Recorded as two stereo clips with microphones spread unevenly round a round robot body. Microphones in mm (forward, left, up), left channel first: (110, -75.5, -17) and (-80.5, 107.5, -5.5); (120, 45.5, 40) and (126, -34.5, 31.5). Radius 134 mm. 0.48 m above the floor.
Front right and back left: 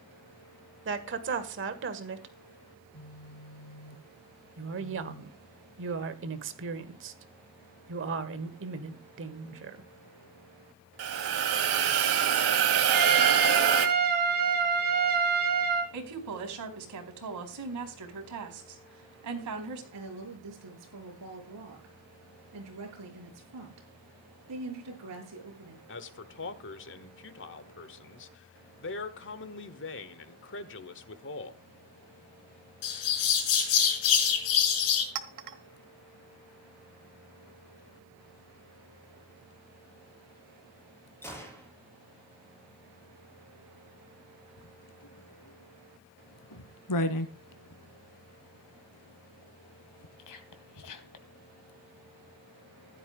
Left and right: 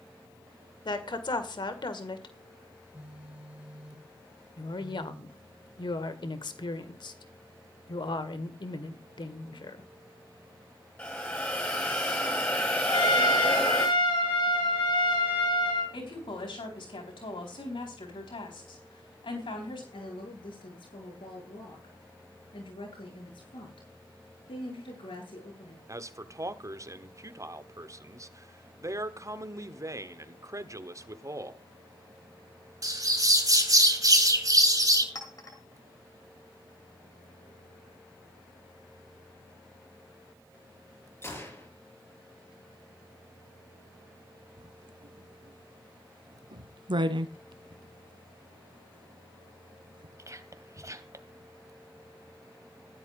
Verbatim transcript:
That cuts us out, doesn't it? You are young. You are inexperienced. You are in imminent danger. A pupil as sharp as Capitola soon mastered her tasks, and found her at a little distance from a walled rock, and directly in its front. They entered a grassy opening. As for talkers and futile persons, they are commonly vain and credulous withal. Writing.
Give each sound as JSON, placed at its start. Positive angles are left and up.
{"t": 0.8, "sound": "a woman speaking", "azimuth_deg": 95, "distance_m": 2.0}
{"t": 2.7, "sound": "a phone buzzing", "azimuth_deg": -10, "distance_m": 7.0}
{"t": 4.6, "sound": "a woman speaking", "azimuth_deg": 100, "distance_m": 1.8}
{"t": 11.0, "sound": "a hiss", "azimuth_deg": 175, "distance_m": 2.5}
{"t": 12.9, "sound": "a trumpet", "azimuth_deg": 80, "distance_m": 5.5}
{"t": 15.9, "sound": "a woman speaking", "azimuth_deg": 120, "distance_m": 4.5}
{"t": 19.9, "sound": "a woman speaking", "azimuth_deg": 110, "distance_m": 7.5}
{"t": 25.9, "sound": "a man speaking", "azimuth_deg": -70, "distance_m": 1.3}
{"t": 32.8, "sound": "a bird", "azimuth_deg": -45, "distance_m": 5.0}
{"t": 35.1, "sound": "a clink", "azimuth_deg": 155, "distance_m": 1.4}
{"t": 41.2, "sound": "a gunshot", "azimuth_deg": 35, "distance_m": 6.5}
{"t": 44.6, "sound": "writing", "azimuth_deg": -65, "distance_m": 1.1}
{"t": 50.2, "sound": "whispering", "azimuth_deg": -40, "distance_m": 3.0}